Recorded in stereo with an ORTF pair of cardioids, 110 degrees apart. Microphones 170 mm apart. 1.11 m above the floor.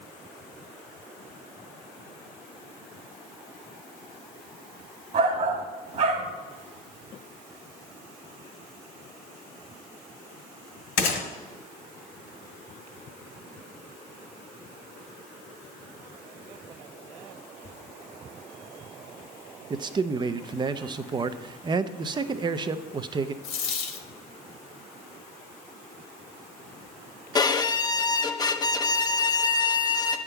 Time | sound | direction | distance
5.1 | a shout | 50° right | 1.8 m
11.0 | a gunshot | 65° left | 1.9 m
17.6 | whispering | 20° left | 0.7 m
19.7 | a man speaking | 25° right | 0.5 m
23.4 | a dropped coin | 65° left | 1.4 m
27.4 | a violin | 20° left | 0.6 m